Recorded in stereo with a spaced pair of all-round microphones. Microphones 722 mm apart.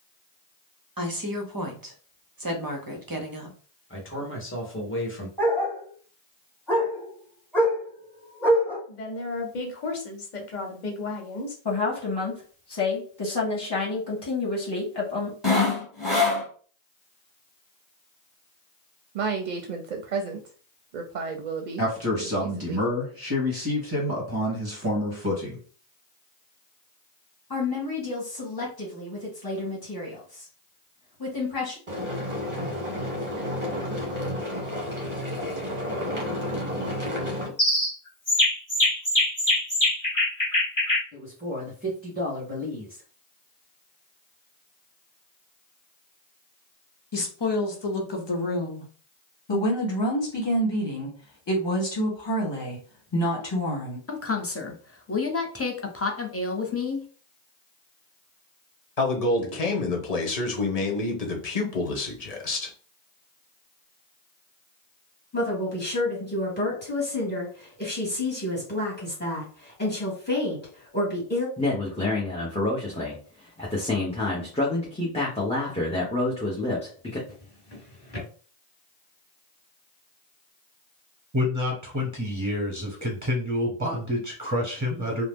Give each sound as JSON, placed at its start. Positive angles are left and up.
{"t": 1.0, "sound": "a woman speaking", "side_deg": -30, "distance_m": 0.7}
{"t": 3.9, "sound": "a man speaking", "side_deg": 15, "distance_m": 1.2}
{"t": 5.4, "sound": "a dog barking", "side_deg": 5, "distance_m": 1.5}
{"t": 8.9, "sound": "a woman speaking", "side_deg": 85, "distance_m": 0.9}
{"t": 11.7, "sound": "a woman speaking", "side_deg": 35, "distance_m": 1.3}
{"t": 15.4, "sound": "sawing", "side_deg": 0, "distance_m": 1.3}
{"t": 19.1, "sound": "a woman speaking", "side_deg": -75, "distance_m": 0.6}
{"t": 21.8, "sound": "a man speaking", "side_deg": -30, "distance_m": 1.9}
{"t": 27.5, "sound": "a woman speaking", "side_deg": 30, "distance_m": 1.3}
{"t": 31.9, "sound": "boiling", "side_deg": -45, "distance_m": 1.0}
{"t": 37.6, "sound": "a bird", "side_deg": 25, "distance_m": 1.2}
{"t": 41.1, "sound": "a man speaking", "side_deg": -10, "distance_m": 1.1}
{"t": 47.1, "sound": "a woman speaking", "side_deg": 35, "distance_m": 0.8}
{"t": 49.5, "sound": "a woman speaking", "side_deg": 35, "distance_m": 1.3}
{"t": 54.1, "sound": "a woman speaking", "side_deg": 20, "distance_m": 0.6}
{"t": 59.0, "sound": "a man speaking", "side_deg": 60, "distance_m": 0.9}
{"t": 65.3, "sound": "a woman speaking", "side_deg": 15, "distance_m": 1.9}
{"t": 71.6, "sound": "a man speaking", "side_deg": 10, "distance_m": 0.8}
{"t": 77.3, "sound": "a drawer", "side_deg": 20, "distance_m": 1.4}
{"t": 81.3, "sound": "a man speaking", "side_deg": -25, "distance_m": 0.7}